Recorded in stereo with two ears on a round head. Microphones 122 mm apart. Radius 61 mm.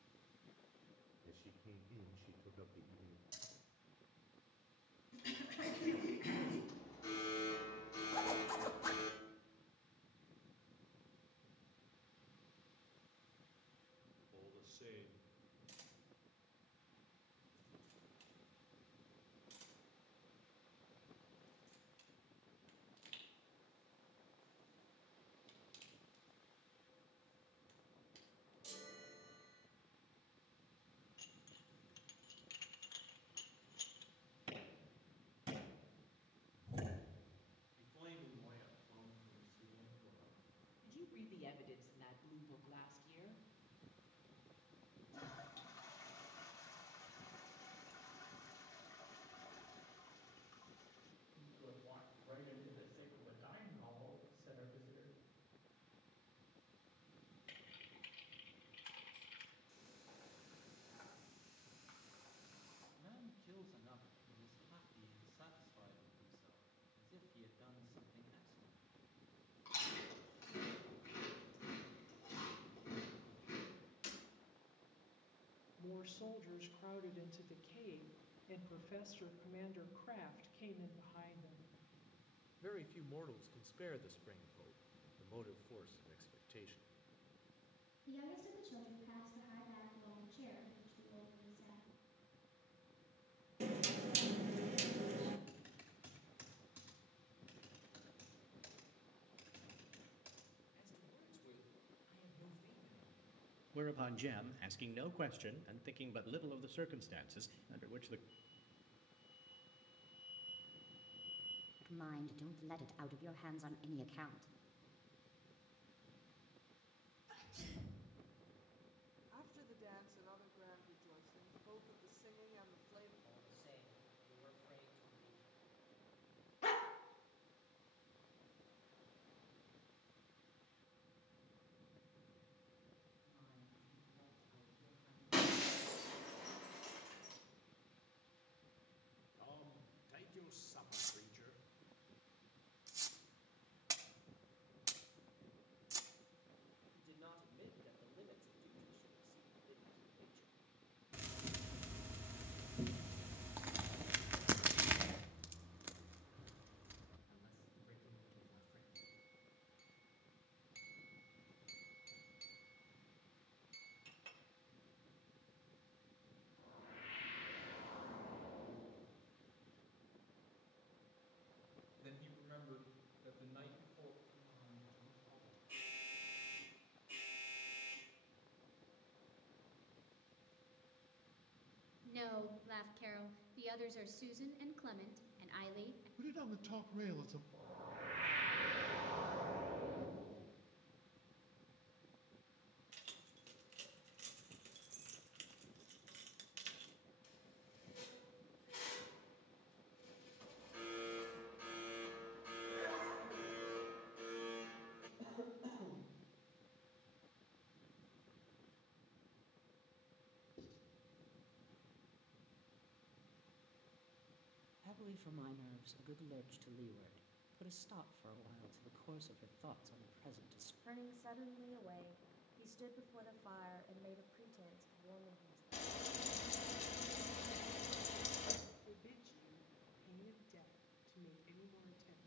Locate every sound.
1.2 s a man speaking: 65° right (ahead or behind), 0.6 m
3.3 s scissors: 40° right (ahead or behind), 2.5 m
5.1 s throat clearing: 75° left (ahead or behind), 4.5 m
6.7 s an alarm: 30° left (ahead or behind), 2 m
8.1 s a zipper: 25° left (ahead or behind), 1.1 m
14.3 s a man speaking: 60° right (ahead or behind), 1.4 m
15.7 s a camera shutter: 55° right (ahead or behind), 3 m
22.7 s a pop: 65° right (ahead or behind), 3 m
28.6 s a chime: 50° right (ahead or behind), 2 m
31.2 s dishes clattering: 25° left (ahead or behind), 0.6 m
34.5 s a clap: 45° right (ahead or behind), 4.5 m
37.8 s a man speaking: 70° right (ahead or behind), 5 m
40.8 s a woman speaking: 55° left (ahead or behind), 1.2 m
45.1 s a toilet flushing: 20° left (ahead or behind), 0.6 m
51.3 s a man speaking: 35° right (ahead or behind), 6.5 m
57.5 s typing on a keyboard: 75° left (ahead or behind), 1.8 m
59.7 s frying: centre (ahead or behind), 5.5 m
63.0 s a man speaking: 35° right (ahead or behind), 1.5 m
69.7 s chewing: 20° left (ahead or behind), 5 m
74.0 s breaking glass: 50° left (ahead or behind), 3.5 m
75.8 s a woman speaking: 65° left (ahead or behind), 1.0 m
82.6 s a man speaking: 10° left (ahead or behind), 0.6 m
88.1 s a woman speaking: 50° left (ahead or behind), 5.5 m
93.6 s knocking: 50° right (ahead or behind), 0.8 m
95.5 s typing on a keyboard: 15° right (ahead or behind), 2.5 m
100.8 s a man speaking: 65° left (ahead or behind), 2 m
103.7 s a man speaking: 55° right (ahead or behind), 0.5 m
108.3 s an explosion: 10° right (ahead or behind), 3.5 m
111.8 s a woman speaking: centre (ahead or behind), 0.5 m
117.3 s a sneeze: 60° right (ahead or behind), 2.5 m
119.3 s a woman speaking: 30° right (ahead or behind), 0.6 m
123.2 s a man speaking: 15° left (ahead or behind), 3 m
126.6 s a dog barking: 50° left (ahead or behind), 1.3 m
133.1 s a woman speaking: 10° right (ahead or behind), 6.5 m
135.3 s breaking glass: 5° right (ahead or behind), 6.5 m
139.4 s a man speaking: 80° left, 1.2 m
140.9 s tearing paper: 25° right (ahead or behind), 0.6 m
146.9 s a man speaking: 40° right (ahead or behind), 1.4 m
151.1 s a thud: 15° right (ahead or behind), 1.1 m
153.6 s a crack: 15° right (ahead or behind), 0.6 m
157.3 s a man speaking: 50° left (ahead or behind), 3 m
158.9 s a clink: 25° right (ahead or behind), 2.5 m
164.1 s a clink: 45° right (ahead or behind), 0.9 m
166.6 s a whoosh: 50° left (ahead or behind), 5.5 m
172.0 s a man speaking: 70° right (ahead or behind), 2.5 m
174.2 s a woman speaking: 55° right (ahead or behind), 3 m
175.7 s an alarm: 15° right (ahead or behind), 3.5 m
182.1 s a woman speaking: 85° right, 0.8 m
186.2 s a man speaking: 60° right (ahead or behind), 0.6 m
187.5 s a whoosh: 55° right (ahead or behind), 1.7 m
192.9 s keys jangling: 55° right (ahead or behind), 0.8 m
197.2 s a squeak: 60° left (ahead or behind), 3.5 m
200.4 s an alarm: 15° right (ahead or behind), 1.3 m
205.2 s a cough: 35° right (ahead or behind), 1.7 m
210.6 s writing: 70° left (ahead or behind), 2 m
214.8 s a woman speaking: 45° right (ahead or behind), 0.5 m
220.8 s a woman speaking: 20° right (ahead or behind), 0.8 m
225.7 s frying: 50° left (ahead or behind), 1.0 m
228.7 s a woman speaking: 85° left, 1.4 m